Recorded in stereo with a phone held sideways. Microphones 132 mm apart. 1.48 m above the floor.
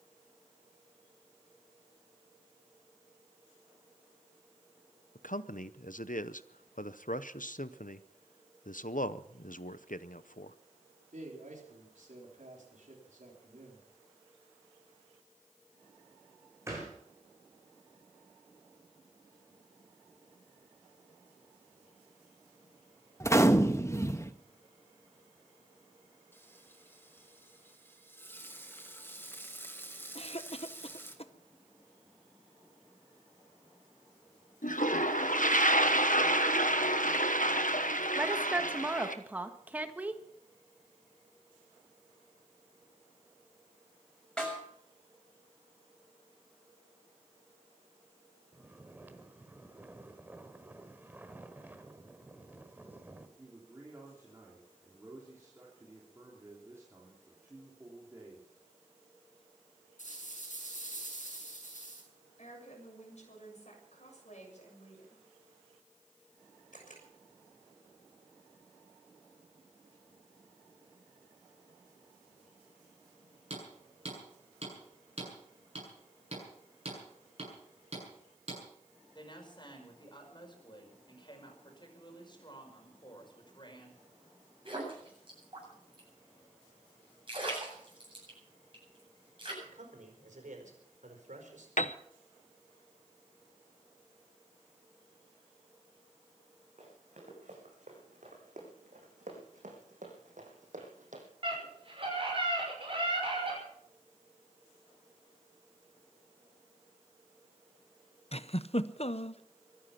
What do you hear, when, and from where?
5.2 s a man speaking: 85° left, 0.7 m
11.1 s a man speaking: 70° right (ahead or behind), 4 m
16.7 s a thud: 20° right (ahead or behind), 5.5 m
23.2 s a gunshot: 20° left (ahead or behind), 0.9 m
26.3 s frying: 15° left (ahead or behind), 1.7 m
30.1 s a cough: 50° left (ahead or behind), 1.0 m
34.6 s a toilet flushing: 85° left, 1.2 m
38.1 s a woman speaking: 10° right (ahead or behind), 1.4 m
44.4 s a snare drum: 5° left (ahead or behind), 7 m
48.5 s snoring: 15° right (ahead or behind), 1.4 m
53.4 s a man speaking: 20° right (ahead or behind), 3.5 m
60.0 s a rattle: 70° left (ahead or behind), 7 m
62.4 s a woman speaking: 60° left (ahead or behind), 7 m
66.7 s a camera shutter: 85° left, 6.5 m
73.5 s hammering: 50° right (ahead or behind), 8 m
79.2 s a woman speaking: 35° left (ahead or behind), 5 m
84.7 s a splash: 40° right (ahead or behind), 8.5 m
89.6 s a man speaking: 75° right (ahead or behind), 4.5 m
91.8 s a piano: 70° left (ahead or behind), 0.7 m
96.8 s running footsteps: 65° right (ahead or behind), 8 m; by 101.3 s 70° right (ahead or behind), 4.5 m
101.4 s a scream: 45° right (ahead or behind), 6 m
108.3 s a giggle: 50° left (ahead or behind), 0.6 m